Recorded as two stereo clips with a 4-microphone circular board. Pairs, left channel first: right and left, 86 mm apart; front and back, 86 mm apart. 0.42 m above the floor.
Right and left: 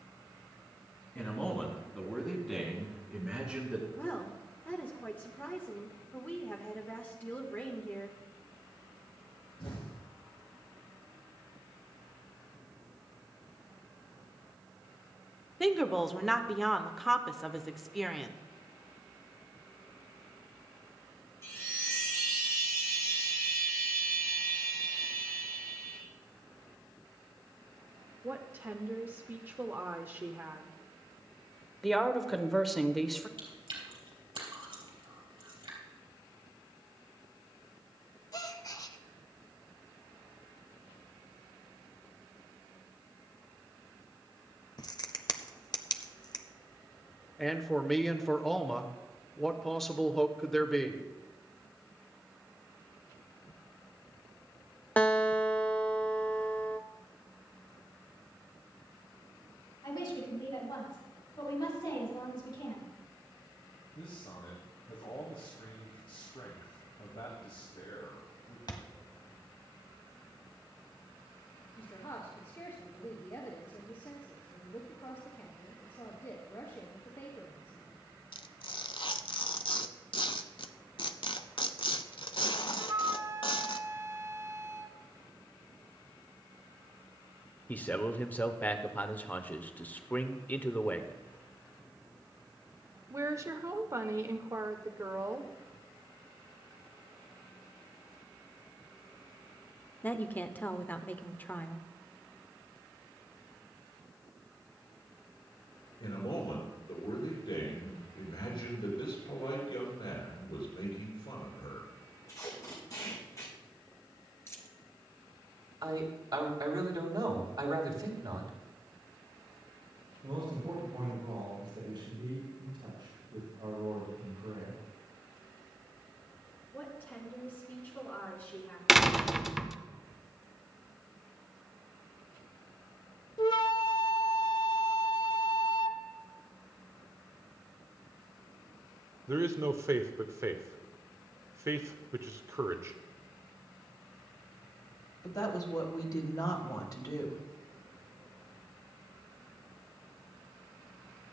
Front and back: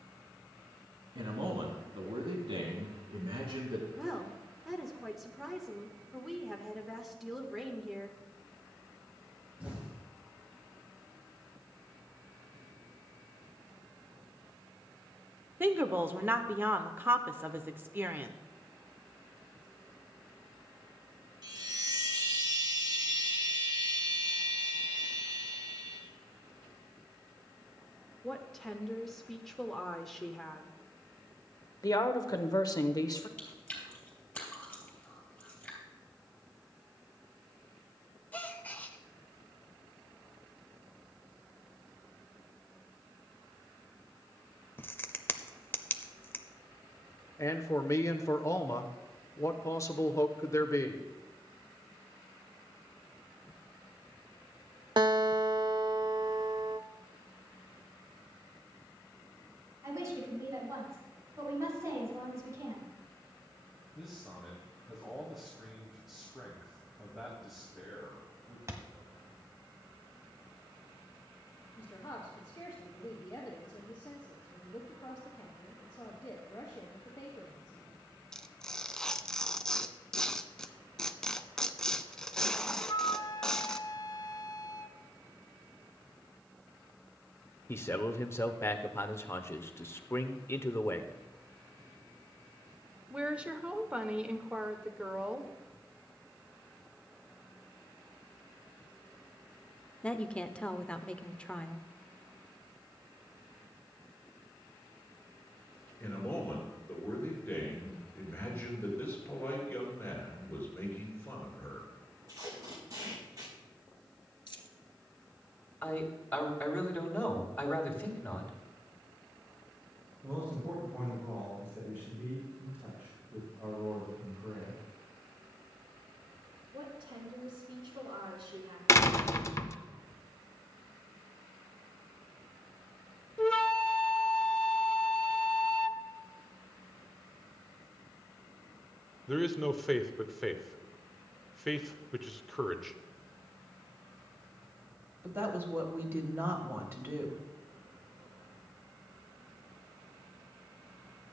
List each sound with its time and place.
1.1 s a man speaking: 160° right, 3 m; by 3.9 s 165° left, 4 m
4.0 s a woman speaking: 95° right, 1.2 m
9.6 s an explosion: 105° right, 3.5 m
15.6 s a woman speaking: straight behind, 0.8 m
21.4 s a chime: 150° right, 4 m
28.2 s a woman speaking: 80° left, 0.8 m
31.8 s a woman speaking: straight ahead, 1.0 m
33.4 s chewing: 75° left, 3.5 m
38.3 s a gasp: 65° right, 0.8 m
44.8 s a crack: 65° right, 0.7 m
47.4 s a man speaking: 5° right, 1.0 m
53.5 s a whoosh: 50° right, 0.7 m
55.0 s a guitar: 160° right, 0.7 m
59.8 s a woman speaking: 125° right, 6.5 m
64.0 s a man speaking: 95° right, 2 m
68.7 s a thud: 125° right, 1.4 m
71.8 s a woman speaking: 55° right, 2 m
78.3 s tearing paper: 85° right, 0.5 m
82.8 s a flute: 35° left, 0.6 m
87.7 s a man speaking: 35° right, 0.9 m
93.1 s a woman speaking: 110° left, 1.0 m
100.0 s a woman speaking: 60° right, 0.8 m
106.0 s a man speaking: 70° right, 5 m
112.3 s tape being pulled: 135° right, 6.5 m
114.5 s a dropped coin: 30° right, 1.3 m
115.8 s a man speaking: 70° left, 2.5 m
120.2 s a man speaking: 110° left, 5.5 m
126.7 s a woman speaking: 160° right, 4.5 m
128.9 s a door slam: 5° left, 0.5 m
133.4 s a flute: 80° right, 0.5 m
139.3 s a man speaking: 90° left, 0.8 m
145.2 s a woman speaking: 120° right, 2 m